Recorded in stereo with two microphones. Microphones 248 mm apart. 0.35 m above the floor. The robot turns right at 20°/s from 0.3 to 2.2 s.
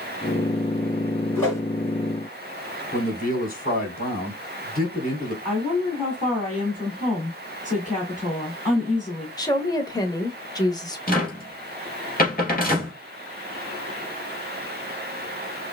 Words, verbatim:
When the veal is fried brown, dip it into the... I wonder how far I am from home, said Capitola, uneasily. Show me a penny, Jesus.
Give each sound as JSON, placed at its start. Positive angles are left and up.
{"t": 1.4, "sound": "a whoosh", "side_deg": 10, "distance_m": 4.0}
{"t": 2.9, "sound": "a man speaking", "side_deg": 35, "distance_m": 3.0}
{"t": 5.5, "sound": "a woman speaking", "side_deg": 30, "distance_m": 2.5}
{"t": 9.4, "sound": "a woman speaking", "side_deg": 15, "distance_m": 1.0}
{"t": 11.1, "sound": "a cupboard door", "side_deg": 35, "distance_m": 3.5}